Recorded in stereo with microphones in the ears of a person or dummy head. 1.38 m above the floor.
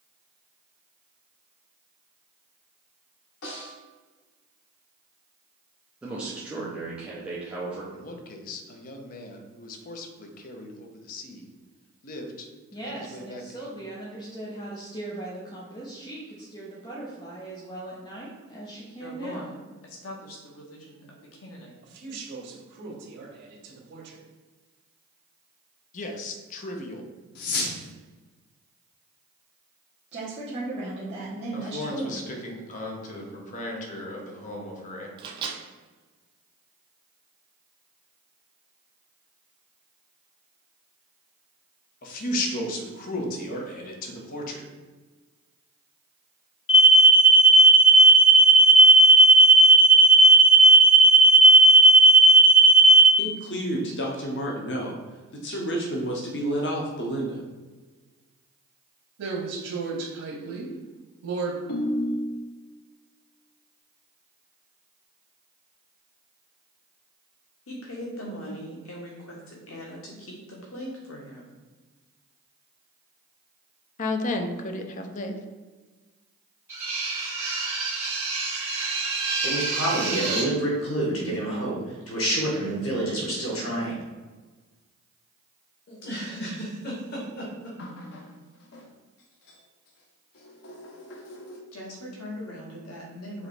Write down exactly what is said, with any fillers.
The most extraordinary candidate, however, In one case, a young man who was forcibly carried over the sea lived on his Yes, way and if back to England. Sylvia understood how to steer by the compass, she could steer the butterfly as well at night as she can now. Jeroboam established the religion of the Canaanite. A few strokes of cruelty are added to the portrait. Yes, trivial. Jasper turned around at that and then Now mushed Florence was forward. sticking on to the proprietor of the home of her aunt. A few strokes of cruelty are added to the portrait. It became clear to Doctor Martineau that Sir Richmond was to be let off Belinda. There was George Knightley, Lord He paid the money and requested Anna to keep the plate for him. How then could it have lived? It was probably a deliberate clue to get him home, to assure him the villages were still trying. Jasper turned around at that and then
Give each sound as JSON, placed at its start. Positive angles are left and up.
{"t": 3.4, "sound": "a snare drum", "side_deg": 70, "distance_m": 1.8}
{"t": 6.0, "sound": "a man speaking", "side_deg": -10, "distance_m": 0.7}
{"t": 7.9, "sound": "a man speaking", "side_deg": 50, "distance_m": 0.7}
{"t": 12.7, "sound": "a woman speaking", "side_deg": 25, "distance_m": 0.7}
{"t": 19.0, "sound": "a woman speaking", "side_deg": 80, "distance_m": 1.1}
{"t": 21.8, "sound": "a man speaking", "side_deg": -60, "distance_m": 1.7}
{"t": 25.9, "sound": "a man speaking", "side_deg": 45, "distance_m": 0.7}
{"t": 27.4, "sound": "a whoosh", "side_deg": 55, "distance_m": 0.6}
{"t": 30.1, "sound": "a woman speaking", "side_deg": -35, "distance_m": 1.2}
{"t": 31.5, "sound": "a man speaking", "side_deg": 45, "distance_m": 1.1}
{"t": 35.2, "sound": "a microwave", "side_deg": -30, "distance_m": 0.9}
{"t": 42.0, "sound": "a man speaking", "side_deg": 50, "distance_m": 1.1}
{"t": 46.7, "sound": "an alarm", "side_deg": 60, "distance_m": 0.7}
{"t": 53.2, "sound": "a man speaking", "side_deg": 55, "distance_m": 0.7}
{"t": 59.2, "sound": "a woman speaking", "side_deg": -75, "distance_m": 0.9}
{"t": 61.7, "sound": "a ringtone", "side_deg": 55, "distance_m": 0.7}
{"t": 67.7, "sound": "a woman speaking", "side_deg": 70, "distance_m": 1.1}
{"t": 74.0, "sound": "a woman speaking", "side_deg": 45, "distance_m": 0.6}
{"t": 76.7, "sound": "cutlery clinking", "side_deg": -15, "distance_m": 1.9}
{"t": 79.4, "sound": "a man speaking", "side_deg": 70, "distance_m": 1.4}
{"t": 85.9, "sound": "a giggle", "side_deg": 60, "distance_m": 1.1}
{"t": 87.8, "sound": "a running tap", "side_deg": 60, "distance_m": 0.6}
{"t": 91.7, "sound": "a woman speaking", "side_deg": 85, "distance_m": 1.5}